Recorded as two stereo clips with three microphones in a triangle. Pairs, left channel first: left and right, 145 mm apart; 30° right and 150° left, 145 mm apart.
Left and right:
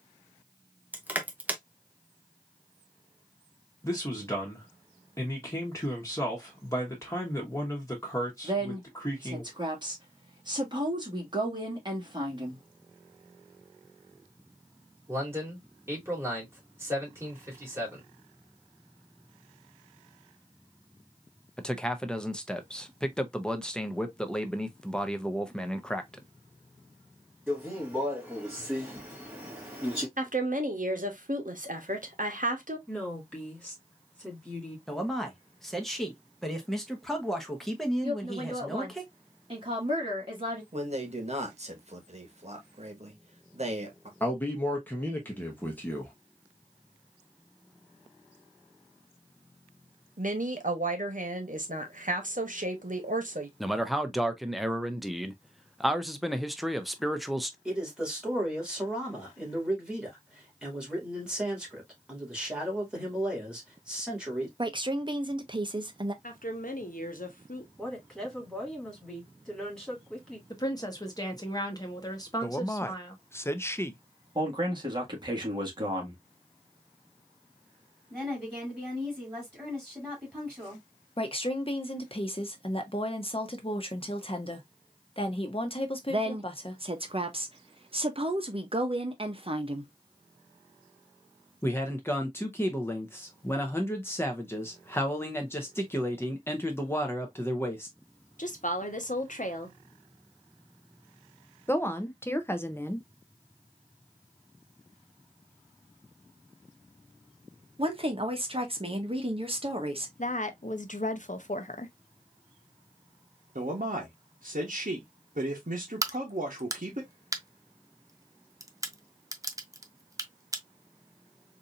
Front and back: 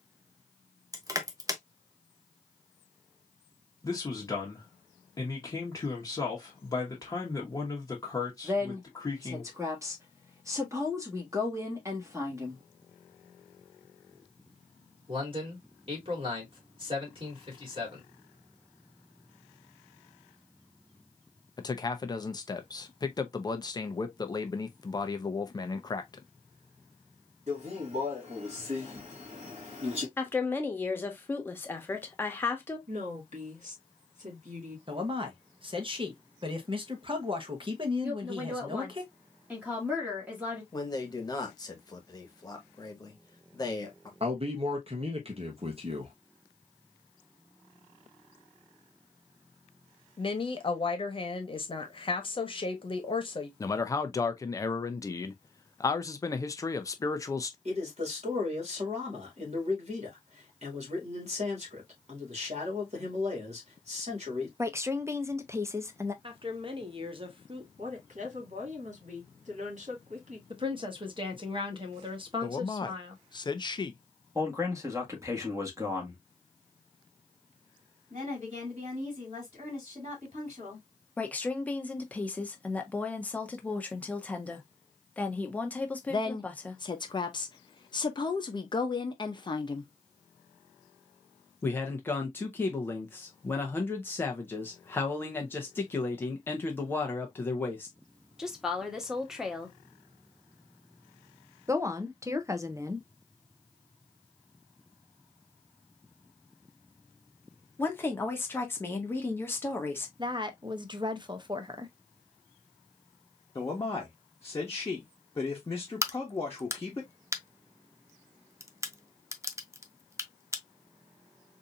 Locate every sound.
0.9 s crushing: 160° right, 0.8 m
3.8 s a man speaking: 25° left, 1.1 m
8.4 s a woman speaking: 145° right, 1.7 m
15.1 s a man speaking: 160° right, 2.5 m
21.6 s a man speaking: 10° left, 0.6 m
27.5 s a man speaking: straight behind, 2 m
30.2 s a woman speaking: 105° right, 1.1 m
32.9 s a woman speaking: 175° left, 2 m
34.9 s a man speaking: 175° left, 1.0 m
38.0 s a woman speaking: 135° right, 1.6 m
40.7 s a man speaking: 85° right, 1.2 m
44.2 s a man speaking: 160° left, 0.9 m
50.2 s a woman speaking: 80° right, 1.1 m
53.6 s a man speaking: straight ahead, 0.5 m
57.6 s a man speaking: 175° right, 2 m
64.6 s a woman speaking: 140° right, 0.6 m
66.2 s a woman speaking: 100° left, 1.0 m
67.8 s a woman speaking: 175° left, 2 m
70.5 s a woman speaking: 135° left, 1.1 m
72.4 s a man speaking: 20° left, 0.5 m
74.3 s a man speaking: 145° right, 1.5 m
78.1 s a woman speaking: 170° right, 2.5 m
81.2 s a woman speaking: 45° left, 0.9 m
86.1 s a woman speaking: 70° right, 0.8 m
91.6 s a man speaking: 30° left, 0.7 m
98.4 s a woman speaking: 65° left, 1.1 m
101.7 s a woman speaking: 135° left, 0.6 m
107.8 s a woman speaking: 95° right, 1.0 m
110.2 s a woman speaking: 100° left, 0.7 m
113.5 s a man speaking: 100° right, 1.0 m
116.0 s a crack: 145° right, 0.6 m